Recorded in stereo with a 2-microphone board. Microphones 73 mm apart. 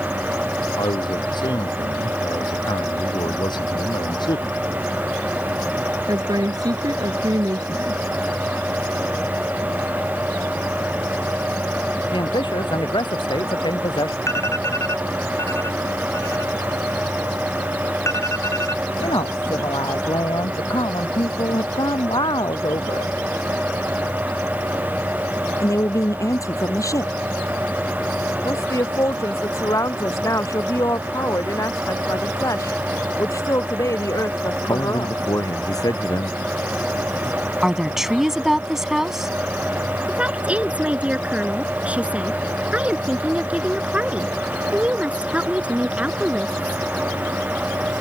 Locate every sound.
0.8 s a man speaking: 70° left (ahead or behind)
6.1 s a woman speaking: 55° right (ahead or behind)
12.1 s a man speaking: 75° left (ahead or behind)
14.3 s an alarm: 40° left (ahead or behind)
19.0 s a woman speaking: 80° left
25.6 s a woman speaking: 45° left (ahead or behind)
28.4 s a woman speaking: 45° left (ahead or behind)
34.7 s a man speaking: 55° left (ahead or behind)
37.6 s a woman speaking: 5° right (ahead or behind)
40.1 s a woman speaking: 15° right (ahead or behind)